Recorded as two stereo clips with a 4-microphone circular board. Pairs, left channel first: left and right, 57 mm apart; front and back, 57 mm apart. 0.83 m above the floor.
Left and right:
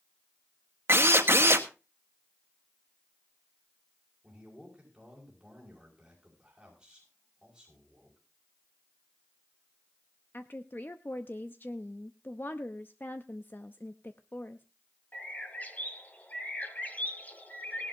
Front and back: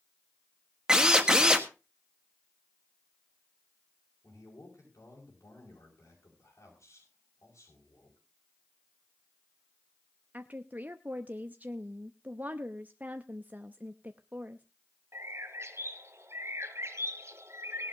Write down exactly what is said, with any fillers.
When he awoke at dawn, the barnyard back of the house also awoke. After three or four days' journeying, the wanderers found themselves in a thick forest.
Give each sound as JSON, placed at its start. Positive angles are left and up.
{"t": 0.9, "sound": "a drill", "azimuth_deg": -105, "distance_m": 1.4}
{"t": 4.2, "sound": "a man speaking", "azimuth_deg": -10, "distance_m": 5.5}
{"t": 10.3, "sound": "a woman speaking", "azimuth_deg": 130, "distance_m": 0.7}
{"t": 15.1, "sound": "a bird", "azimuth_deg": 145, "distance_m": 1.7}